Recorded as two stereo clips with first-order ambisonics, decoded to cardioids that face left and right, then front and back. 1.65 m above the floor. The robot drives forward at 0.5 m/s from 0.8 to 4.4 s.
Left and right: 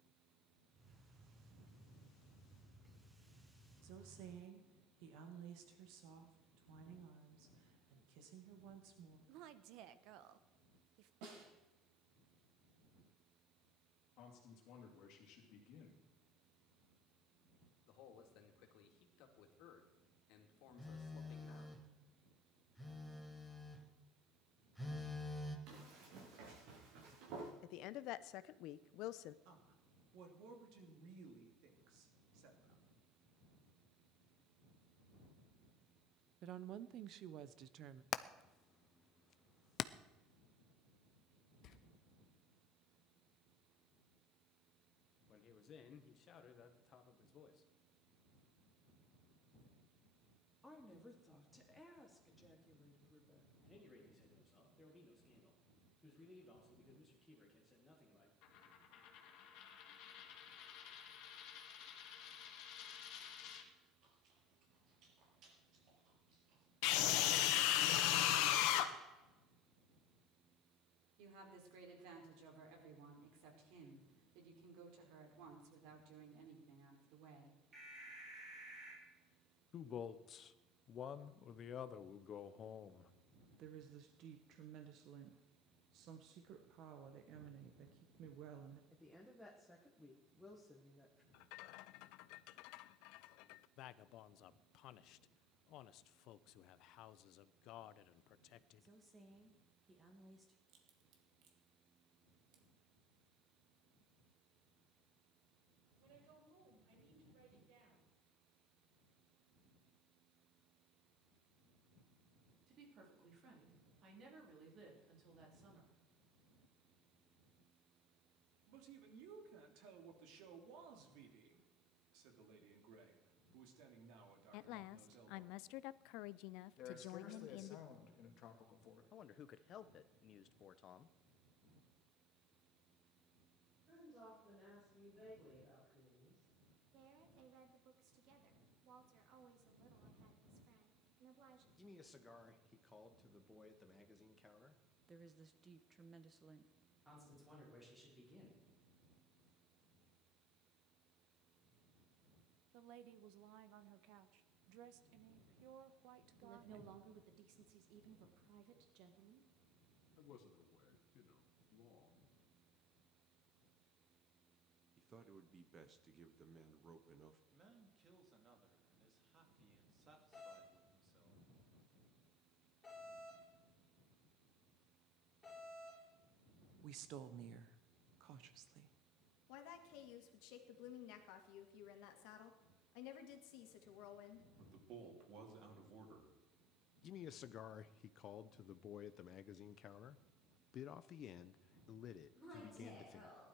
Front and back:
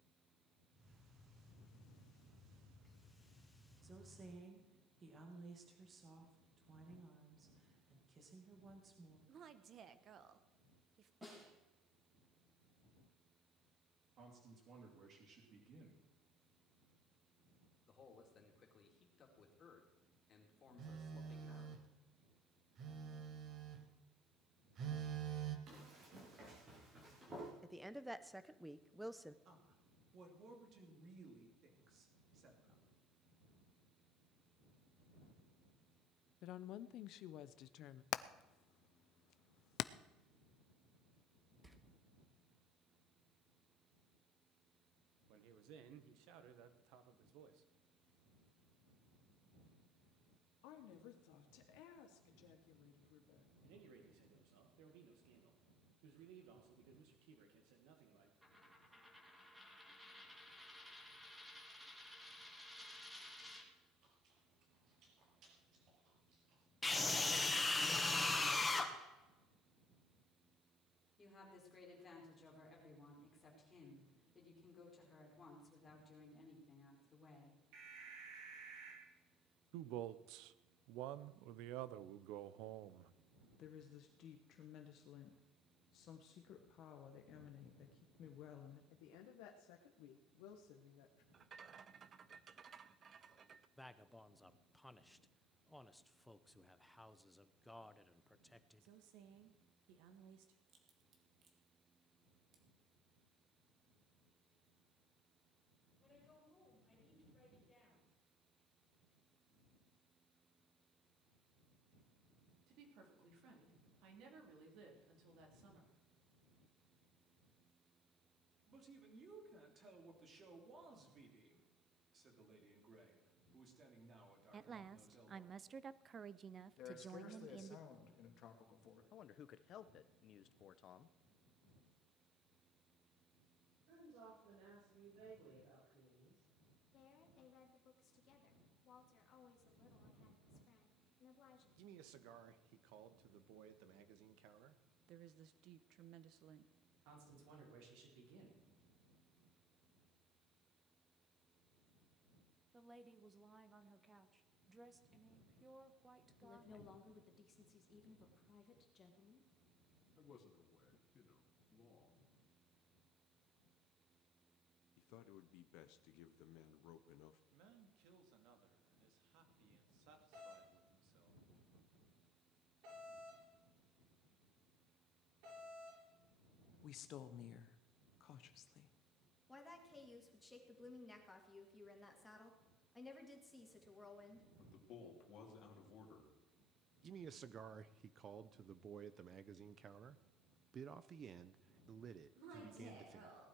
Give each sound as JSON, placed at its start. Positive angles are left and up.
{"t": 3.8, "sound": "a woman speaking", "azimuth_deg": -105, "distance_m": 2.0}
{"t": 9.3, "sound": "a woman speaking", "azimuth_deg": -120, "distance_m": 1.1}
{"t": 11.2, "sound": "a snare drum", "azimuth_deg": -95, "distance_m": 8.5}
{"t": 14.2, "sound": "a man speaking", "azimuth_deg": 130, "distance_m": 3.0}
{"t": 17.9, "sound": "a man speaking", "azimuth_deg": 65, "distance_m": 3.0}
{"t": 20.8, "sound": "a phone buzzing", "azimuth_deg": 180, "distance_m": 1.6}
{"t": 25.7, "sound": "running footsteps", "azimuth_deg": -130, "distance_m": 6.0}
{"t": 27.6, "sound": "a woman speaking", "azimuth_deg": 90, "distance_m": 0.7}
{"t": 29.4, "sound": "a woman speaking", "azimuth_deg": -120, "distance_m": 3.0}
{"t": 36.4, "sound": "a woman speaking", "azimuth_deg": -45, "distance_m": 0.8}
{"t": 38.1, "sound": "hammering", "azimuth_deg": 35, "distance_m": 0.5}
{"t": 41.6, "sound": "a door slam", "azimuth_deg": 100, "distance_m": 0.9}
{"t": 45.3, "sound": "a man speaking", "azimuth_deg": 150, "distance_m": 1.6}
{"t": 50.6, "sound": "a woman speaking", "azimuth_deg": 0, "distance_m": 2.5}
{"t": 53.6, "sound": "a man speaking", "azimuth_deg": 175, "distance_m": 2.0}
{"t": 58.4, "sound": "a dropped coin", "azimuth_deg": 90, "distance_m": 2.5}
{"t": 63.8, "sound": "chewing", "azimuth_deg": -135, "distance_m": 5.0}
{"t": 66.8, "sound": "a scream", "azimuth_deg": 80, "distance_m": 1.8}
{"t": 71.2, "sound": "a woman speaking", "azimuth_deg": -75, "distance_m": 5.0}
{"t": 77.7, "sound": "an alarm", "azimuth_deg": -155, "distance_m": 6.5}
{"t": 79.7, "sound": "a man speaking", "azimuth_deg": 150, "distance_m": 0.8}
{"t": 83.6, "sound": "a woman speaking", "azimuth_deg": -45, "distance_m": 1.2}
{"t": 88.9, "sound": "a woman speaking", "azimuth_deg": 0, "distance_m": 1.6}
{"t": 91.3, "sound": "a rattle", "azimuth_deg": 115, "distance_m": 0.5}
{"t": 93.8, "sound": "a man speaking", "azimuth_deg": 85, "distance_m": 0.6}
{"t": 98.8, "sound": "a woman speaking", "azimuth_deg": -165, "distance_m": 1.7}
{"t": 100.7, "sound": "a crack", "azimuth_deg": -125, "distance_m": 2.5}
{"t": 106.0, "sound": "a woman speaking", "azimuth_deg": -75, "distance_m": 8.5}
{"t": 112.7, "sound": "a woman speaking", "azimuth_deg": -145, "distance_m": 4.0}
{"t": 118.7, "sound": "a man speaking", "azimuth_deg": -110, "distance_m": 3.0}
{"t": 124.5, "sound": "a woman speaking", "azimuth_deg": 110, "distance_m": 0.5}
{"t": 126.8, "sound": "a man speaking", "azimuth_deg": 45, "distance_m": 2.5}
{"t": 129.1, "sound": "a man speaking", "azimuth_deg": 45, "distance_m": 0.7}
{"t": 133.9, "sound": "a woman speaking", "azimuth_deg": -155, "distance_m": 8.5}
{"t": 136.9, "sound": "a woman speaking", "azimuth_deg": -50, "distance_m": 3.0}
{"t": 141.8, "sound": "a man speaking", "azimuth_deg": 170, "distance_m": 1.5}
{"t": 145.1, "sound": "a woman speaking", "azimuth_deg": -160, "distance_m": 0.8}
{"t": 147.1, "sound": "a man speaking", "azimuth_deg": -175, "distance_m": 5.0}
{"t": 152.7, "sound": "a woman speaking", "azimuth_deg": -100, "distance_m": 1.2}
{"t": 156.4, "sound": "a woman speaking", "azimuth_deg": -65, "distance_m": 1.8}
{"t": 160.2, "sound": "a man speaking", "azimuth_deg": 60, "distance_m": 2.0}
{"t": 165.0, "sound": "a man speaking", "azimuth_deg": -25, "distance_m": 0.8}
{"t": 167.5, "sound": "a man speaking", "azimuth_deg": -155, "distance_m": 2.5}
{"t": 170.3, "sound": "a doorbell", "azimuth_deg": 170, "distance_m": 8.5}
{"t": 176.8, "sound": "a woman speaking", "azimuth_deg": -50, "distance_m": 1.1}
{"t": 179.5, "sound": "a woman speaking", "azimuth_deg": 80, "distance_m": 2.5}
{"t": 184.6, "sound": "a man speaking", "azimuth_deg": -50, "distance_m": 3.5}
{"t": 187.0, "sound": "a man speaking", "azimuth_deg": 125, "distance_m": 0.5}
{"t": 192.3, "sound": "a woman speaking", "azimuth_deg": -170, "distance_m": 5.5}